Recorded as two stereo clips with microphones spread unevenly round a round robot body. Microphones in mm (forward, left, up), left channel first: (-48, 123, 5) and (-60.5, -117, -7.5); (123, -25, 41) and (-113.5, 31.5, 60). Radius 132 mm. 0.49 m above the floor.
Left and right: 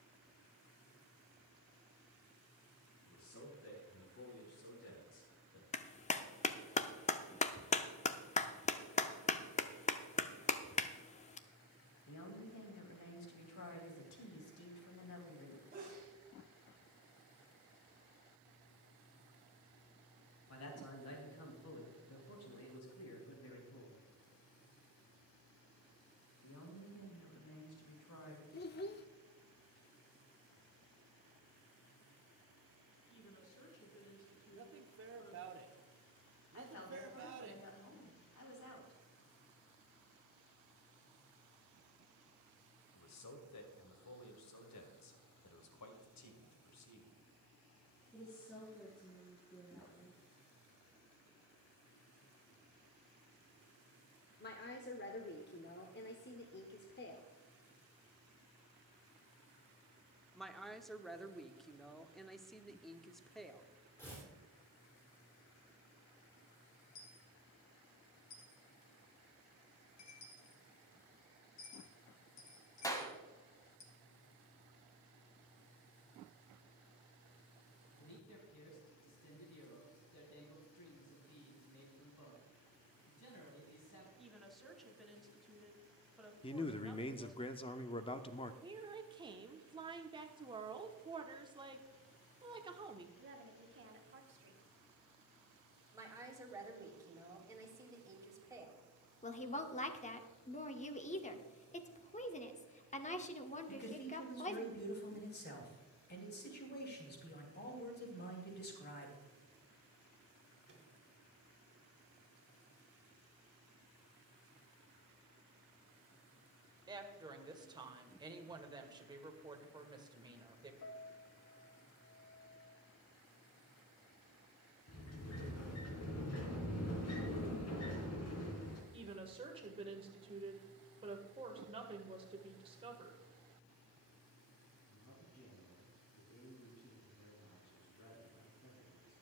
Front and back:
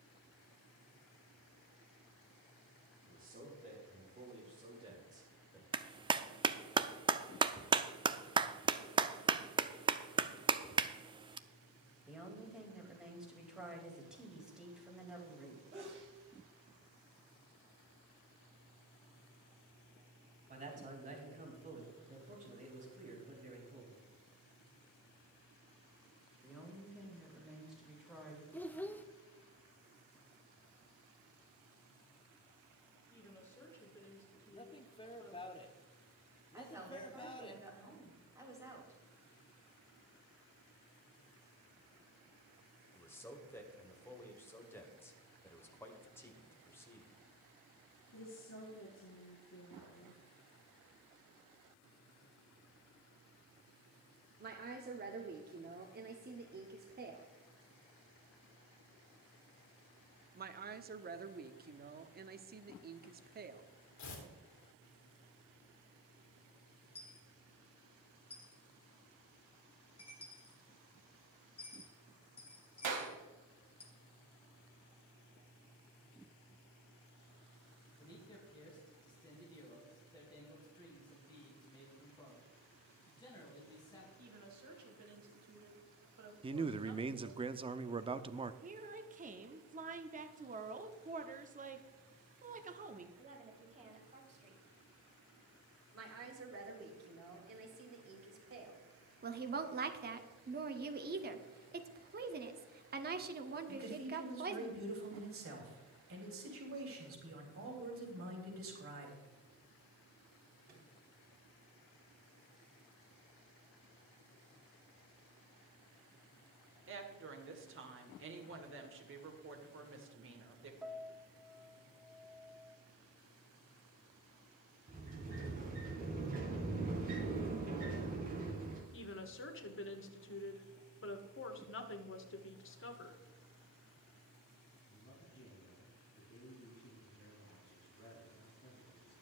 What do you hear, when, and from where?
3.0 s a man speaking: 110° left, 4 m; by 5.6 s 85° left, 2.5 m
5.7 s a clap: 110° left, 0.7 m
12.1 s a woman speaking: 75° left, 3.5 m
15.7 s a sneeze: 145° right, 2.5 m
20.5 s a man speaking: 105° left, 4 m
26.4 s a woman speaking: 75° left, 5.5 m
28.5 s a child speaking: 60° left, 0.7 m
33.1 s a woman speaking: 65° left, 4.5 m
34.4 s a man speaking: 75° right, 1.1 m
36.5 s a woman speaking: 85° left, 3.5 m
43.0 s a man speaking: 65° left, 2 m
48.1 s a woman speaking: 5° left, 6 m
54.4 s a woman speaking: 120° left, 1.2 m
60.4 s a woman speaking: straight behind, 0.9 m
64.0 s tearing paper: 5° left, 4.5 m
67.0 s a dropped coin: 55° left, 2 m
72.8 s a clap: 165° left, 2.5 m
78.0 s a man speaking: 60° left, 3 m
84.2 s a woman speaking: straight behind, 3 m
86.4 s a man speaking: 125° left, 0.7 m
88.6 s a woman speaking: 150° right, 1.0 m
93.2 s a woman speaking: 130° right, 3 m
95.9 s a woman speaking: 170° right, 3.5 m
99.2 s a woman speaking: 135° left, 1.3 m
103.7 s a man speaking: 135° left, 4 m
110.7 s a microwave: 140° right, 3.5 m
116.9 s a woman speaking: 160° right, 2 m
120.8 s a piano: 75° left, 1.0 m
124.9 s a sliding door: 110° left, 3 m
128.9 s a woman speaking: 30° right, 1.6 m
134.9 s a man speaking: 45° left, 4.5 m